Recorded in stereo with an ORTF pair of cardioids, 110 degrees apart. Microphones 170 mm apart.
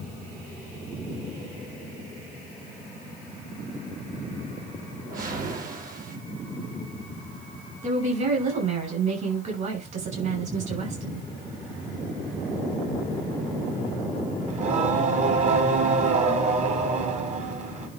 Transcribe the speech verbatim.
There will be very little merit in making a good wife to such a man as Mister Weston.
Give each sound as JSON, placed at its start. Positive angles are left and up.
{"t": 4.9, "sound": "a whoosh", "azimuth_deg": -55, "distance_m": 5.5}
{"t": 7.8, "sound": "a woman speaking", "azimuth_deg": -45, "distance_m": 6.0}
{"t": 14.5, "sound": "singing", "azimuth_deg": -45, "distance_m": 2.5}